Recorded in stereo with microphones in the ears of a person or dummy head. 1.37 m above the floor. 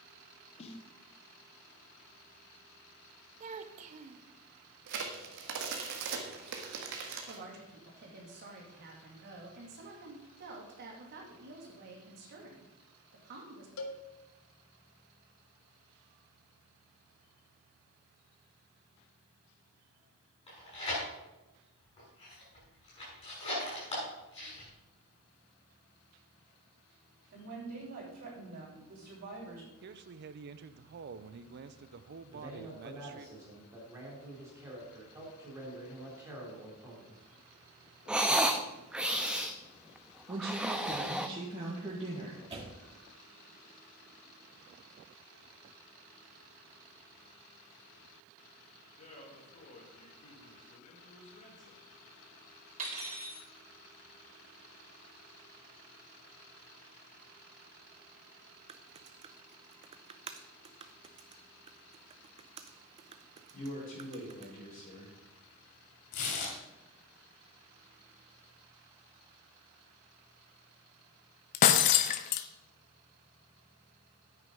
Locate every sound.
0.6 s a snare drum: 30° left (ahead or behind), 1.0 m
3.4 s a child speaking: 40° right (ahead or behind), 0.9 m
4.9 s a crack: 60° right (ahead or behind), 1.6 m
7.3 s a woman speaking: 50° right (ahead or behind), 2.5 m
13.8 s a cowbell: 70° left (ahead or behind), 1.3 m
20.5 s tearing paper: 30° left (ahead or behind), 6.5 m
27.3 s a woman speaking: 45° right (ahead or behind), 6.5 m
29.8 s a man speaking: 50° right (ahead or behind), 0.7 m
32.3 s a man speaking: 15° right (ahead or behind), 4 m
38.1 s breathing: 5° right (ahead or behind), 0.8 m
40.3 s a woman speaking: 30° right (ahead or behind), 1.7 m
42.5 s a door slam: 30° right (ahead or behind), 1.9 m
49.0 s a man speaking: 35° left (ahead or behind), 3 m
52.8 s cutlery clinking: 40° right (ahead or behind), 3.5 m
58.7 s typing on a keyboard: 30° right (ahead or behind), 0.7 m
63.5 s a man speaking: 40° left (ahead or behind), 5 m
66.1 s tearing paper: 45° left (ahead or behind), 2 m
71.5 s breaking glass: 35° left (ahead or behind), 0.6 m